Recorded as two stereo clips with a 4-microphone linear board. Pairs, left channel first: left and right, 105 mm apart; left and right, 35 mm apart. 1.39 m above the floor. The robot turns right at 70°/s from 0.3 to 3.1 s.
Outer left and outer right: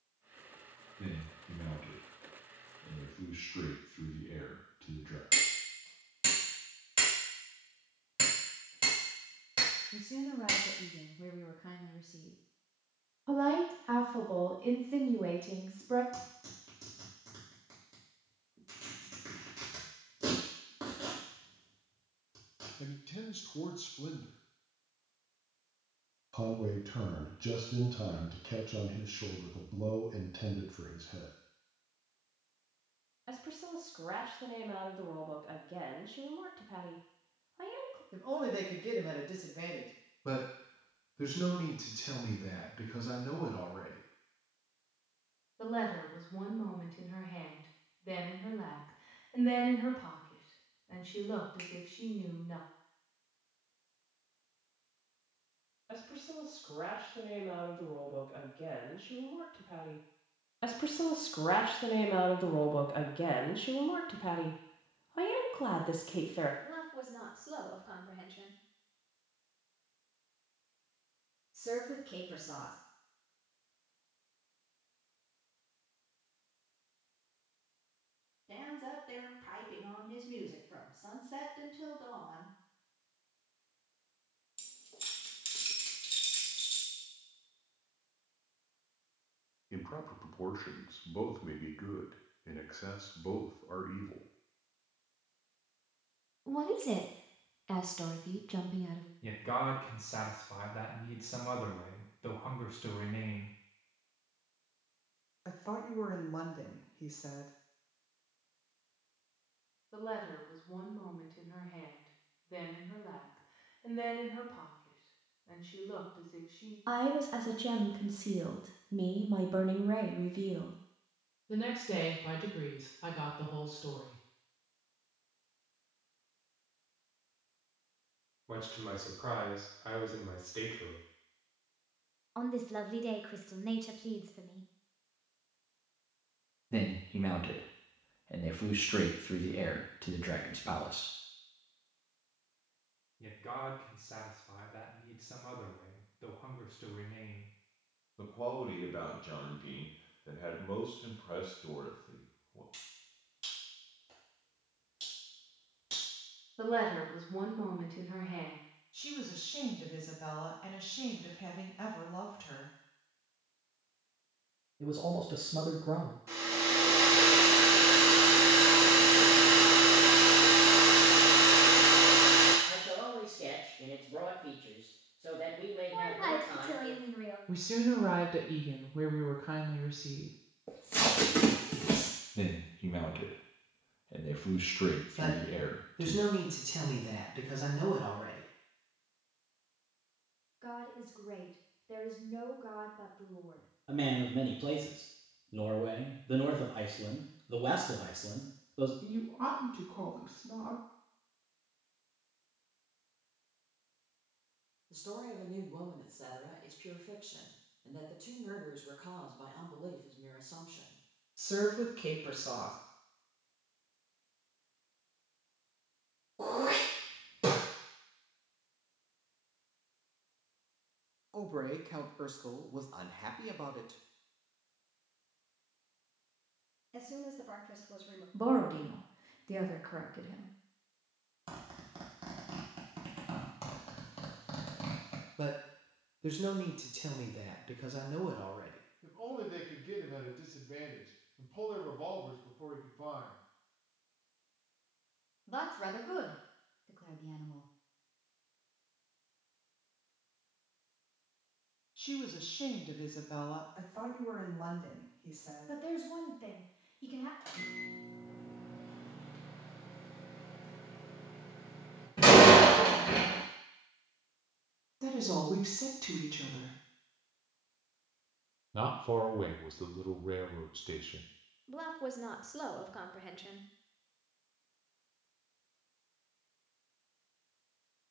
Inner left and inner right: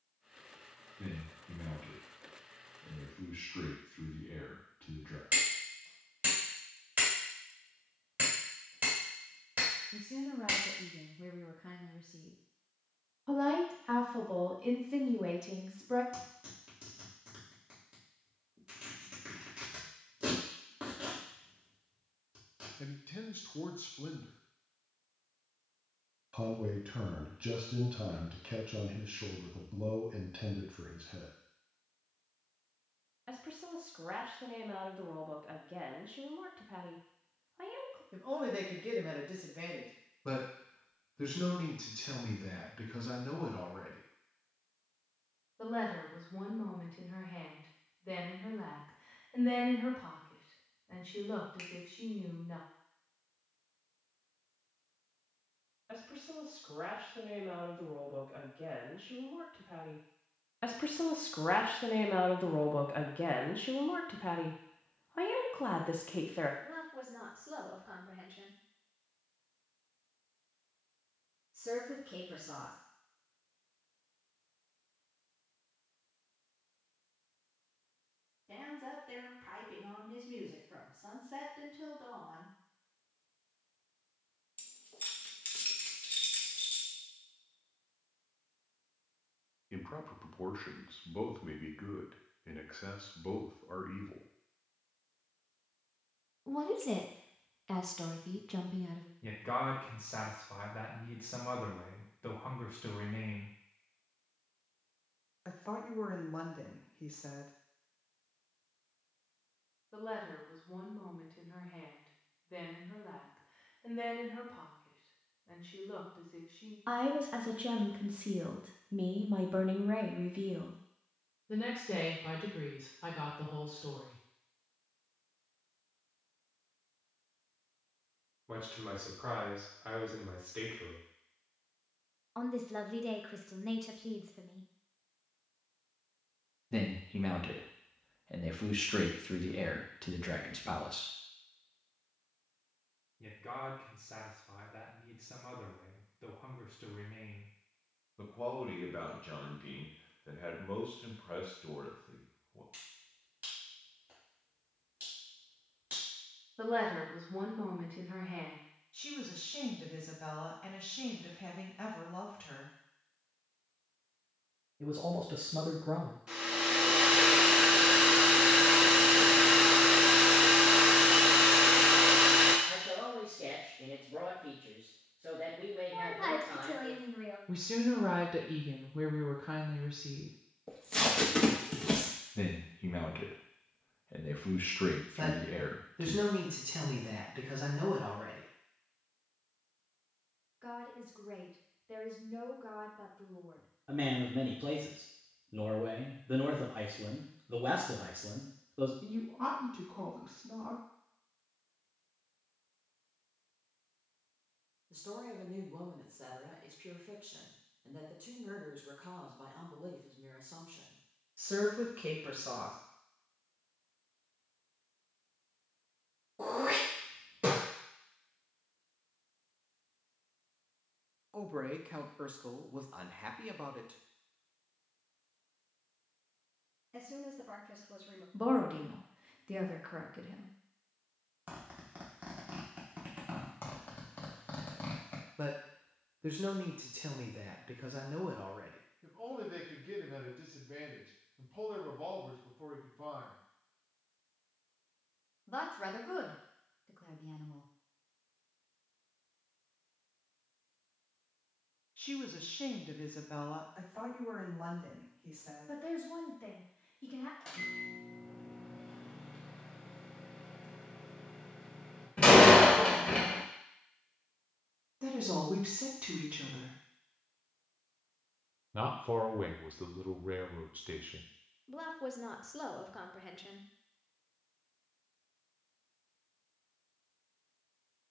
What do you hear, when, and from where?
1.0 s a man speaking: 70° right (ahead or behind), 1.3 m; by 5.2 s 80° left, 1.3 m
5.3 s hammering: 50° right (ahead or behind), 2.5 m
9.9 s a woman speaking: 30° left (ahead or behind), 0.6 m
13.3 s a woman speaking: 20° right (ahead or behind), 1.1 m
16.1 s tearing paper: 35° right (ahead or behind), 1.6 m
22.8 s a man speaking: 70° left (ahead or behind), 0.6 m
26.3 s a man speaking: 35° right (ahead or behind), 0.7 m
33.3 s a woman speaking: 40° right (ahead or behind), 0.8 m
38.1 s a man speaking: 35° right (ahead or behind), 1.2 m
40.2 s a man speaking: 30° left (ahead or behind), 1.6 m
45.6 s a woman speaking: 80° left, 1.7 m
51.6 s a finger snap: 20° left (ahead or behind), 0.7 m
55.9 s a woman speaking: 50° right (ahead or behind), 2.5 m
60.6 s a woman speaking: 50° left (ahead or behind), 0.7 m
66.6 s a woman speaking: 50° right (ahead or behind), 1.3 m
71.5 s a woman speaking: 60° right (ahead or behind), 2.5 m
78.5 s a woman speaking: 55° right (ahead or behind), 3 m
84.6 s keys jangling: 55° left (ahead or behind), 0.7 m
89.7 s a man speaking: 35° left (ahead or behind), 0.7 m
96.5 s a woman speaking: 10° left (ahead or behind), 0.7 m
99.2 s a man speaking: 80° left, 1.3 m
105.5 s a woman speaking: 30° left (ahead or behind), 0.9 m
109.9 s a woman speaking: 40° left (ahead or behind), 1.3 m
116.9 s a woman speaking: 35° right (ahead or behind), 0.8 m
121.5 s a woman speaking: 80° left, 1.3 m
128.5 s a man speaking: 40° right (ahead or behind), 2 m
132.3 s a woman speaking: centre (ahead or behind), 0.7 m
136.7 s a man speaking: 20° left (ahead or behind), 0.8 m
143.2 s a man speaking: 45° left (ahead or behind), 0.9 m
148.2 s a man speaking: 45° left (ahead or behind), 1.0 m
152.7 s a finger snap: 55° right (ahead or behind), 2.5 m
156.6 s a woman speaking: 60° right (ahead or behind), 2 m
158.9 s a woman speaking: 35° left (ahead or behind), 1.6 m
164.8 s a man speaking: 50° right (ahead or behind), 0.8 m
166.3 s a hair dryer: 25° right (ahead or behind), 1.3 m
172.6 s a man speaking: 65° right (ahead or behind), 2.5 m
175.9 s a woman speaking: 10° left (ahead or behind), 1.0 m
177.5 s a woman speaking: 10° right (ahead or behind), 0.6 m
180.7 s tape being pulled: 20° left (ahead or behind), 0.8 m
182.3 s a man speaking: 65° left (ahead or behind), 0.7 m
185.2 s a man speaking: 65° right (ahead or behind), 1.7 m
190.6 s a woman speaking: 50° right (ahead or behind), 1.5 m
193.9 s a man speaking: 55° right (ahead or behind), 1.0 m
199.0 s a woman speaking: 20° right (ahead or behind), 2.5 m
204.9 s a woman speaking: 50° right (ahead or behind), 1.5 m
211.4 s a woman speaking: 60° right (ahead or behind), 1.4 m
216.4 s throat clearing: 55° right (ahead or behind), 2.0 m
221.3 s a man speaking: 40° right (ahead or behind), 0.6 m
226.9 s a woman speaking: 60° right (ahead or behind), 2.5 m
228.3 s a woman speaking: 30° right (ahead or behind), 0.9 m
231.5 s a zipper: 50° right (ahead or behind), 1.0 m
233.6 s a zipper: 75° left (ahead or behind), 0.9 m
235.4 s a man speaking: 65° right (ahead or behind), 0.6 m
239.0 s a man speaking: 55° right (ahead or behind), 2.5 m
245.5 s a woman speaking: 75° left (ahead or behind), 1.1 m
252.0 s a woman speaking: 50° left (ahead or behind), 0.6 m
253.8 s a woman speaking: 35° right (ahead or behind), 3 m
255.7 s a woman speaking: 60° left (ahead or behind), 1.3 m
257.4 s a microwave: 20° left (ahead or behind), 1.0 m
262.2 s a door slam: 40° left (ahead or behind), 1.6 m
265.0 s a woman speaking: 35° right (ahead or behind), 1.4 m
268.7 s a man speaking: 50° right (ahead or behind), 0.6 m
271.7 s a woman speaking: centre (ahead or behind), 0.6 m